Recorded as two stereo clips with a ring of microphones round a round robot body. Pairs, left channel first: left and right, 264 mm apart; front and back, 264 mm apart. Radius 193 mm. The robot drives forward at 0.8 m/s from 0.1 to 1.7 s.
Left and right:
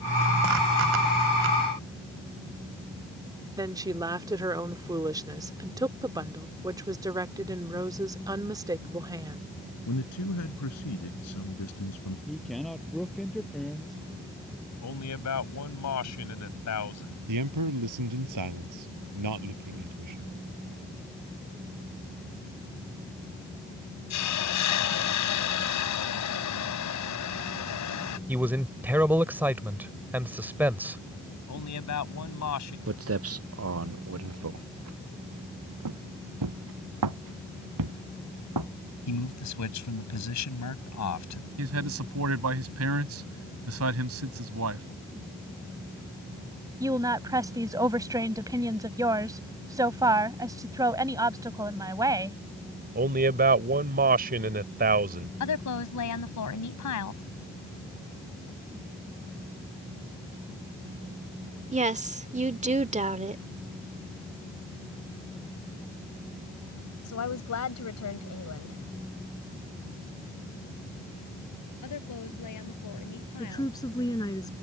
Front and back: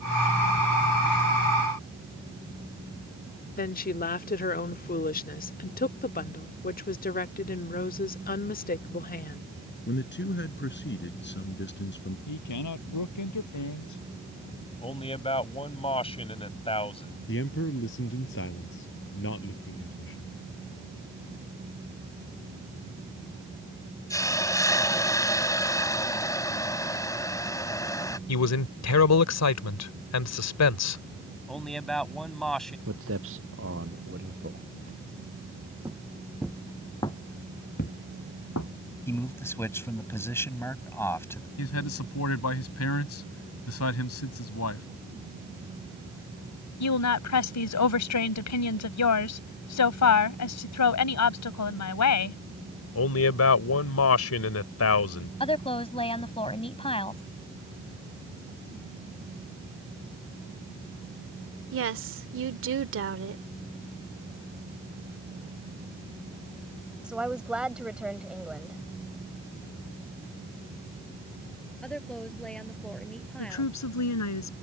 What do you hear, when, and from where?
3.6 s a woman speaking: 25° right
9.9 s a man speaking: 45° left
12.3 s a man speaking: straight ahead
14.8 s a man speaking: 70° left
17.3 s a man speaking: 60° right
24.1 s a hiss: 80° left
28.3 s a man speaking: 5° right
31.5 s a man speaking: 90° left
32.9 s footsteps: 125° right; by 38.7 s 55° right
39.1 s a man speaking: 80° left
41.6 s a man speaking: 45° right
46.8 s a woman speaking: 10° right
53.0 s a man speaking: 30° right
55.4 s a woman speaking: 70° left
61.7 s a woman speaking: 150° right
67.0 s a woman speaking: 95° left
71.8 s a woman speaking: 85° left
73.4 s a woman speaking: 10° left